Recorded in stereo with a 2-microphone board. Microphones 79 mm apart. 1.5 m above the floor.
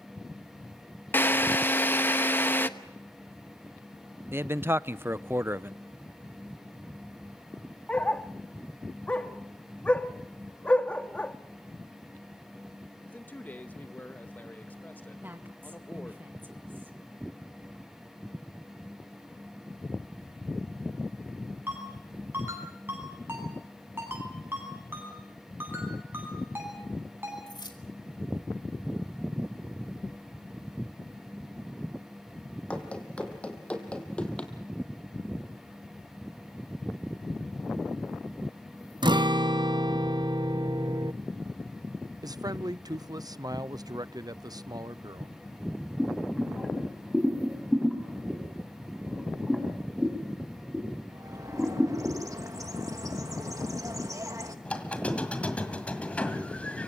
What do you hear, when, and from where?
1.1 s a drill: 30° left (ahead or behind), 0.8 m
4.3 s a man speaking: 30° right (ahead or behind), 0.6 m
7.9 s a dog barking: 15° left (ahead or behind), 1.0 m
13.0 s a man speaking: 25° left (ahead or behind), 1.5 m
15.2 s a woman speaking: 25° right (ahead or behind), 1.9 m
21.7 s a ringtone: 30° right (ahead or behind), 10 m
27.5 s keys jangling: 75° left (ahead or behind), 3 m
32.7 s running footsteps: 15° left (ahead or behind), 3.5 m
39.0 s a guitar: 85° right, 0.8 m
42.2 s a man speaking: 60° right (ahead or behind), 0.5 m
46.0 s boiling: centre (ahead or behind), 4.5 m
51.1 s a bird: 50° right (ahead or behind), 1.4 m
54.6 s a squeak: 15° left (ahead or behind), 1.8 m